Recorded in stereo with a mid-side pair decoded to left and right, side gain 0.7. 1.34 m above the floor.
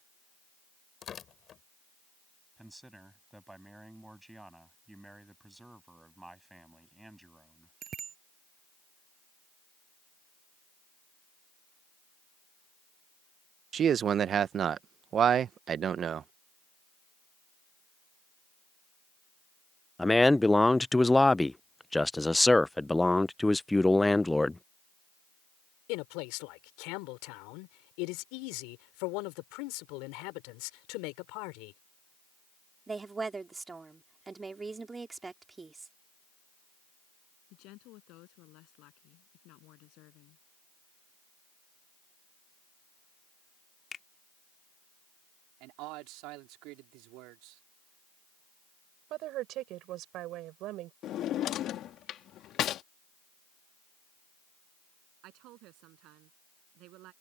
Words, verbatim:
Consider that by marrying Morgiana, you marry the preserver of my family and your own. She is one that hath not. Why, I don't know. A man belonged to his lobby, just as a serf had belonged to his feudal landlord. In a place like Campbelltown, it is easy for one of the principal inhabitants to make a party. They have weathered the storm, and may reasonably expect peace. Be gentle with those who are less lucky, if not more deserving. An odd silence greeted these words. Whether her ticket was by way of Leamington. I told her sometimes they were like...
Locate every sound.
1.0 s tearing paper: 35° left
2.6 s a man speaking: 5° right
7.8 s a bicycle bell: 35° right
13.7 s a man speaking: 40° right
20.0 s a man speaking: 5° left
25.9 s a man speaking: 70° left
32.9 s a woman speaking: 20° right
37.5 s a woman speaking: 60° left
43.9 s a finger snap: 30° left
45.6 s a man speaking: 65° right
49.1 s a woman speaking: 55° right
51.0 s a drawer: 50° left
55.2 s a woman speaking: 60° right